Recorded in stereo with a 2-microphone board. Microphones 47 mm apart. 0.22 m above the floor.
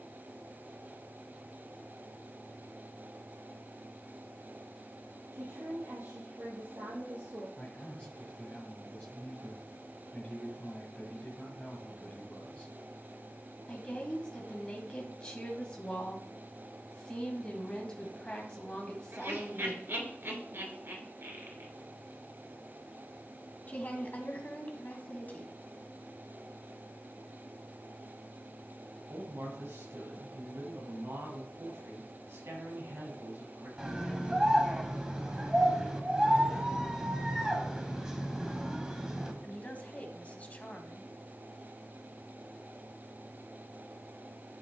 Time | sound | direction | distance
5.3 | a woman speaking | 75° right (ahead or behind) | 4 m
7.6 | a man speaking | 25° left (ahead or behind) | 1.8 m
13.7 | a woman speaking | 20° left (ahead or behind) | 1.4 m
19.1 | laughter | 55° right (ahead or behind) | 3.5 m
23.7 | a woman speaking | 35° left (ahead or behind) | 1.8 m
29.1 | a man speaking | 65° right (ahead or behind) | 5 m
33.8 | a scream | 15° right (ahead or behind) | 1.5 m
39.4 | a woman speaking | 30° left (ahead or behind) | 1.1 m